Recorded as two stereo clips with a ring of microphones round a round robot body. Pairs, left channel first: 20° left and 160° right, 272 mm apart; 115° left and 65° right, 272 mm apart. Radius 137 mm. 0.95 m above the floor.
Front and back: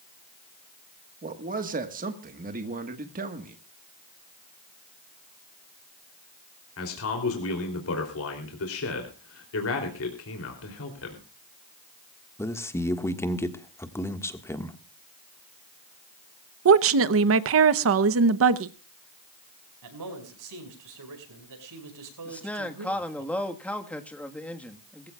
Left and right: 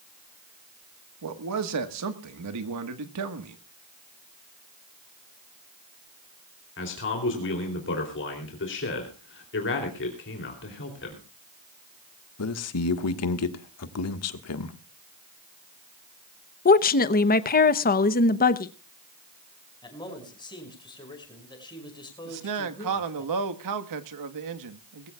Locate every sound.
1.2 s a man speaking: 95° right, 1.5 m
6.8 s a man speaking: 65° left, 3 m
12.4 s a man speaking: 100° left, 1.4 m
16.6 s a woman speaking: 170° left, 0.8 m
19.8 s a man speaking: 175° right, 5.5 m
22.2 s a man speaking: 65° right, 1.5 m